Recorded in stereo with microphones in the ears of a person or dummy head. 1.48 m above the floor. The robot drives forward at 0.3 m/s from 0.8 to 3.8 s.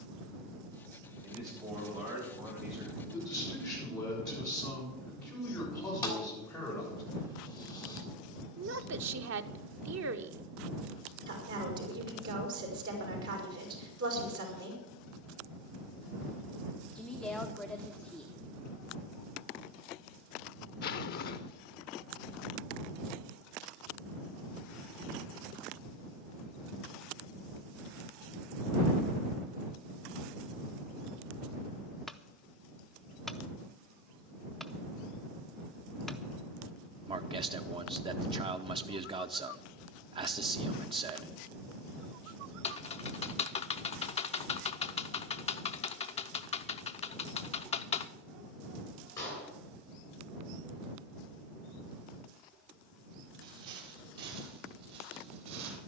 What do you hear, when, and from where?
1.2 s a man speaking: 25° right (ahead or behind), 9 m; by 3.0 s 20° right (ahead or behind), 9.5 m
3.1 s a man speaking: 15° left (ahead or behind), 7 m
6.0 s a thud: 20° left (ahead or behind), 2.5 m
8.6 s a woman speaking: 70° right (ahead or behind), 0.8 m
11.3 s a woman speaking: 60° right (ahead or behind), 4 m
16.9 s a woman speaking: 5° left (ahead or behind), 1.0 m
20.8 s a zipper: 60° left (ahead or behind), 0.6 m
32.1 s a clunk: centre (ahead or behind), 0.6 m
37.1 s a man speaking: 35° right (ahead or behind), 0.7 m
42.6 s typing on a keyboard: 40° left (ahead or behind), 0.5 m
49.2 s an explosion: 25° left (ahead or behind), 9.5 m
53.4 s footsteps: 45° right (ahead or behind), 2.0 m; by 55.8 s 60° right (ahead or behind), 3 m